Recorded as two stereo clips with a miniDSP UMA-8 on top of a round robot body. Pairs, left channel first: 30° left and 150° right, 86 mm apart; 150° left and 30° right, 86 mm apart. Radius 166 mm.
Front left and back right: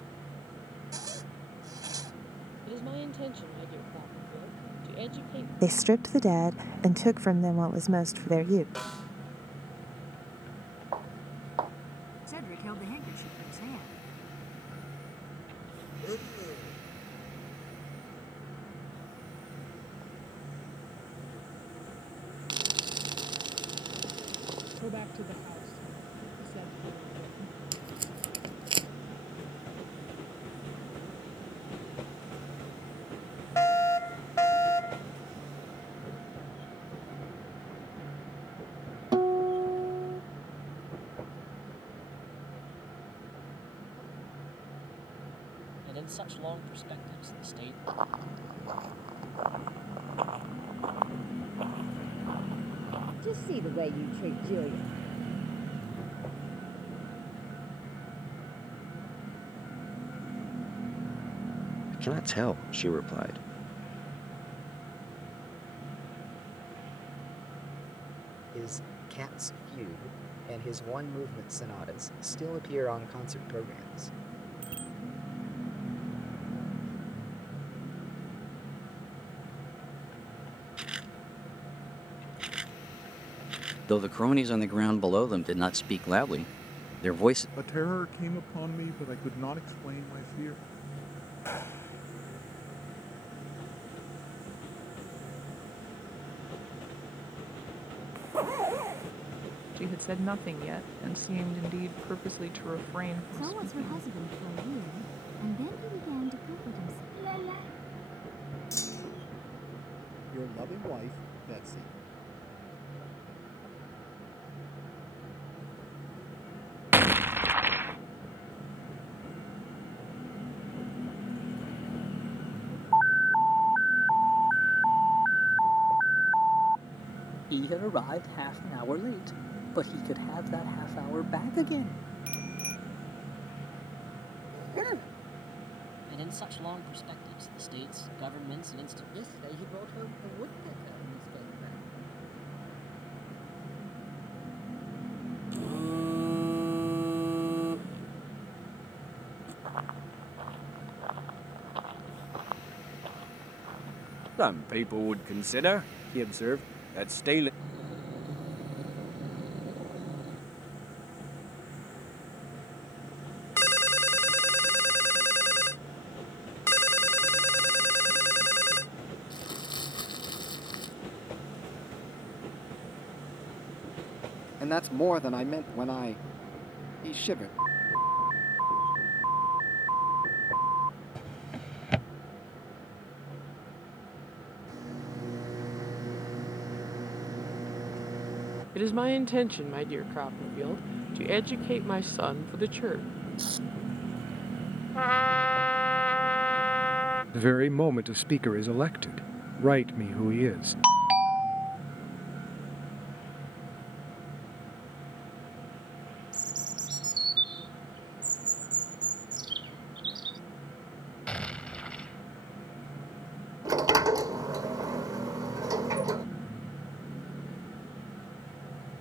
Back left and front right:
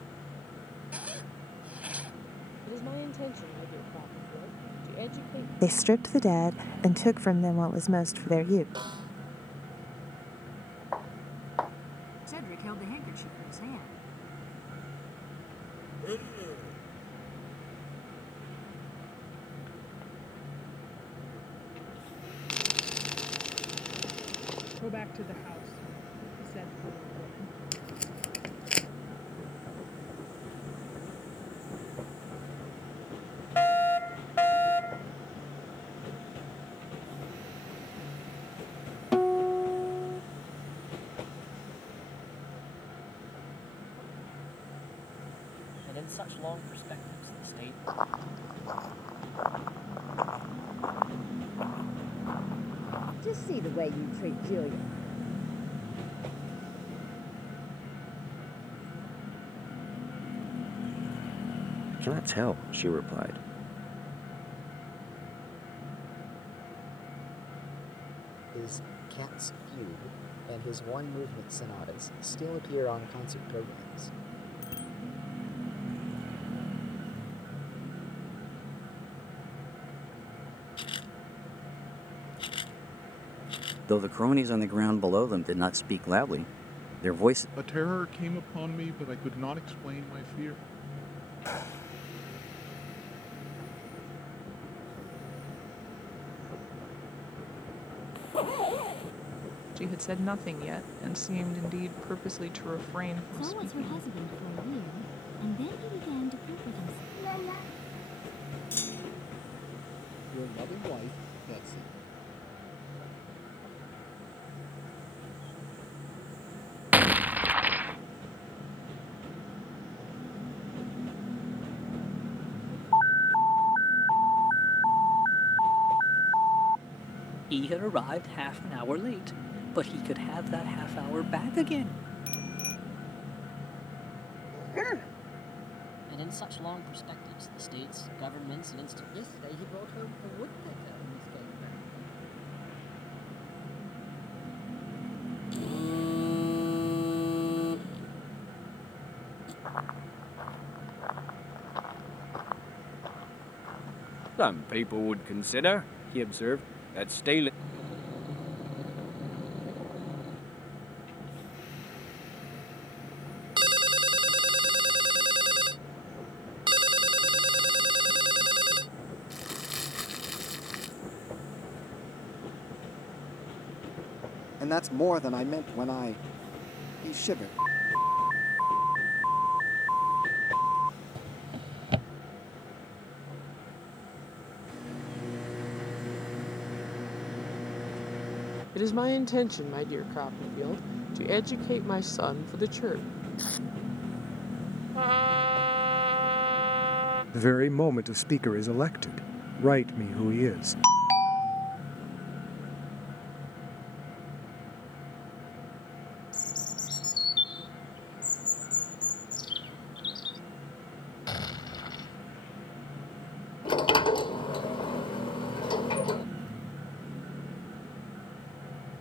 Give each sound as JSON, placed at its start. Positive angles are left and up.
{"t": 0.9, "sound": "a zipper", "azimuth_deg": -105}
{"t": 2.7, "sound": "a woman speaking", "azimuth_deg": -155}
{"t": 5.6, "sound": "a woman speaking", "azimuth_deg": -175}
{"t": 8.8, "sound": "a snare drum", "azimuth_deg": -55}
{"t": 10.9, "sound": "footsteps", "azimuth_deg": -120}
{"t": 12.3, "sound": "a woman speaking", "azimuth_deg": 90}
{"t": 16.0, "sound": "a blender", "azimuth_deg": 85}
{"t": 22.5, "sound": "frying", "azimuth_deg": -130}
{"t": 24.8, "sound": "a woman speaking", "azimuth_deg": -130}
{"t": 27.7, "sound": "tape being pulled", "azimuth_deg": -130}
{"t": 33.6, "sound": "a fire alarm", "azimuth_deg": 85}
{"t": 39.1, "sound": "a guitar", "azimuth_deg": -120}
{"t": 45.9, "sound": "a man speaking", "azimuth_deg": -145}
{"t": 47.9, "sound": "running footsteps", "azimuth_deg": -160}
{"t": 53.2, "sound": "a woman speaking", "azimuth_deg": -155}
{"t": 61.9, "sound": "a man speaking", "azimuth_deg": -30}
{"t": 68.5, "sound": "a man speaking", "azimuth_deg": 125}
{"t": 74.6, "sound": "a bicycle bell", "azimuth_deg": -165}
{"t": 80.8, "sound": "a camera shutter", "azimuth_deg": 130}
{"t": 83.9, "sound": "a man speaking", "azimuth_deg": -45}
{"t": 87.6, "sound": "a man speaking", "azimuth_deg": 45}
{"t": 91.5, "sound": "a gunshot", "azimuth_deg": 90}
{"t": 98.2, "sound": "a zipper", "azimuth_deg": 150}
{"t": 99.8, "sound": "a woman speaking", "azimuth_deg": -100}
{"t": 103.3, "sound": "a woman speaking", "azimuth_deg": 155}
{"t": 107.1, "sound": "a child speaking", "azimuth_deg": -165}
{"t": 108.7, "sound": "a clunk", "azimuth_deg": 85}
{"t": 110.3, "sound": "a man speaking", "azimuth_deg": 150}
{"t": 116.9, "sound": "an explosion", "azimuth_deg": -95}
{"t": 122.9, "sound": "an alarm", "azimuth_deg": 115}
{"t": 127.5, "sound": "a man speaking", "azimuth_deg": 60}
{"t": 132.3, "sound": "a bicycle bell", "azimuth_deg": 135}
{"t": 134.5, "sound": "a dog barking", "azimuth_deg": -130}
{"t": 136.1, "sound": "a man speaking", "azimuth_deg": 180}
{"t": 139.1, "sound": "a man speaking", "azimuth_deg": 180}
{"t": 145.5, "sound": "a phone buzzing", "azimuth_deg": 145}
{"t": 149.7, "sound": "running footsteps", "azimuth_deg": -165}
{"t": 154.4, "sound": "a man speaking", "azimuth_deg": -165}
{"t": 157.6, "sound": "breathing", "azimuth_deg": -130}
{"t": 163.6, "sound": "a ringtone", "azimuth_deg": -30}
{"t": 169.3, "sound": "crumpling", "azimuth_deg": 55}
{"t": 174.6, "sound": "a man speaking", "azimuth_deg": 100}
{"t": 177.6, "sound": "an alarm", "azimuth_deg": -110}
{"t": 181.2, "sound": "a drawer", "azimuth_deg": -55}
{"t": 184.7, "sound": "a microwave", "azimuth_deg": -115}
{"t": 188.8, "sound": "a woman speaking", "azimuth_deg": 145}
{"t": 193.4, "sound": "tape being pulled", "azimuth_deg": -135}
{"t": 194.9, "sound": "a trumpet", "azimuth_deg": -45}
{"t": 197.3, "sound": "a man speaking", "azimuth_deg": 155}
{"t": 200.8, "sound": "a doorbell", "azimuth_deg": 150}
{"t": 206.3, "sound": "a bird", "azimuth_deg": 180}
{"t": 211.3, "sound": "an explosion", "azimuth_deg": 110}
{"t": 213.7, "sound": "a sliding door", "azimuth_deg": 165}